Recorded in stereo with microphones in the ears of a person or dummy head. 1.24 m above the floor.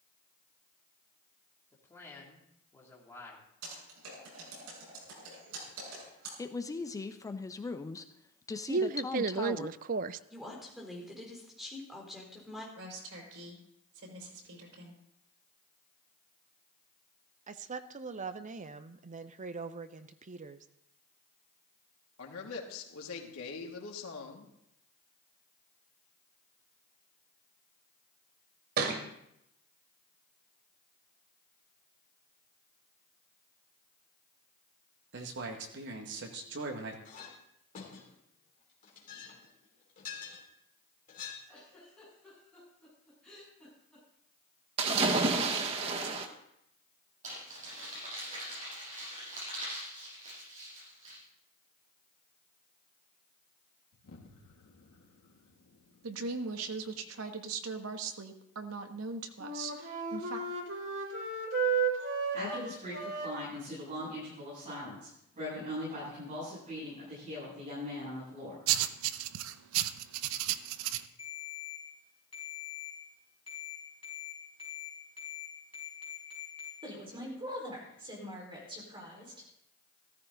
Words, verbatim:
The plan was a Y. It was easy from his rooms to see you that Tom Tower... You have been in London, of course. You ought to believe that it is the chief object of my... Roast turkey, said Missus Peterkin. I slept till eleven a m and then hurried over again to Peter's. On her lips was a gay little song. That is why I experienced such joy when I... The dream wishes which try to disturb our sleep are not known to us. In fact... After this brief reply ensued a long interval of silence, broken only by the convulsive beating of the heel of the young man on the floor. But it was my brother, said Margaret, surprised.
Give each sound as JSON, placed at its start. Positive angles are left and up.
{"t": 1.7, "sound": "a man speaking", "side_deg": 15, "distance_m": 3.0}
{"t": 3.6, "sound": "typing on a keyboard", "side_deg": -85, "distance_m": 7.0}
{"t": 6.4, "sound": "a woman speaking", "side_deg": 20, "distance_m": 0.8}
{"t": 8.7, "sound": "a woman speaking", "side_deg": -45, "distance_m": 0.5}
{"t": 10.3, "sound": "a woman speaking", "side_deg": -5, "distance_m": 4.0}
{"t": 12.8, "sound": "a woman speaking", "side_deg": -75, "distance_m": 5.0}
{"t": 17.5, "sound": "a woman speaking", "side_deg": -40, "distance_m": 0.7}
{"t": 22.2, "sound": "a man speaking", "side_deg": 75, "distance_m": 2.5}
{"t": 28.8, "sound": "a thud", "side_deg": -55, "distance_m": 1.7}
{"t": 35.1, "sound": "a man speaking", "side_deg": -65, "distance_m": 1.9}
{"t": 37.0, "sound": "a clink", "side_deg": 45, "distance_m": 3.5}
{"t": 41.5, "sound": "a giggle", "side_deg": 5, "distance_m": 8.0}
{"t": 44.8, "sound": "a splash", "side_deg": -30, "distance_m": 1.5}
{"t": 47.2, "sound": "crumpling", "side_deg": -45, "distance_m": 7.0}
{"t": 53.9, "sound": "an explosion", "side_deg": 70, "distance_m": 2.5}
{"t": 56.0, "sound": "a woman speaking", "side_deg": -85, "distance_m": 1.3}
{"t": 59.4, "sound": "a flute", "side_deg": -70, "distance_m": 3.0}
{"t": 62.3, "sound": "a woman speaking", "side_deg": -45, "distance_m": 9.5}
{"t": 68.7, "sound": "writing", "side_deg": -80, "distance_m": 0.6}
{"t": 71.2, "sound": "a ringtone", "side_deg": 30, "distance_m": 5.0}
{"t": 76.8, "sound": "a woman speaking", "side_deg": -25, "distance_m": 5.0}